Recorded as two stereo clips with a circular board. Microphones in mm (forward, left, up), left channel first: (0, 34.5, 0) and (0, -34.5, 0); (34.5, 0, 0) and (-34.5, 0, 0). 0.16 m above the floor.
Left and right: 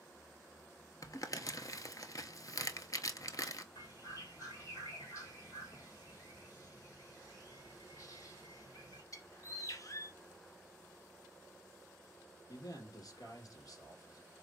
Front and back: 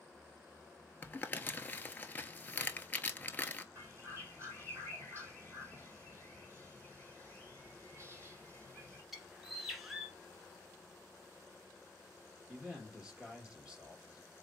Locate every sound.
1.0 s crumpling: 60° left, 0.6 m
3.8 s a bird: 125° left, 3 m
9.1 s a bird: 95° left, 1.3 m
12.5 s a man speaking: 100° left, 2.5 m